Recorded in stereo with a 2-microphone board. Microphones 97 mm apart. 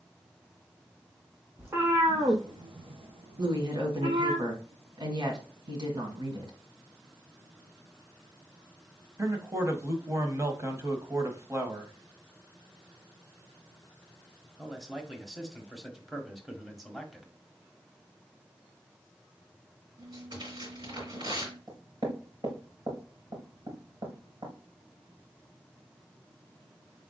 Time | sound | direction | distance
1.6 | a cat meowing | 25° right (ahead or behind) | 1.6 m
3.4 | a woman speaking | 45° right (ahead or behind) | 1.8 m
9.2 | a man speaking | 30° right (ahead or behind) | 1.1 m
14.6 | a man speaking | centre (ahead or behind) | 1.0 m
20.0 | tearing paper | 50° right (ahead or behind) | 3.5 m
21.7 | knocking | 50° right (ahead or behind) | 3.5 m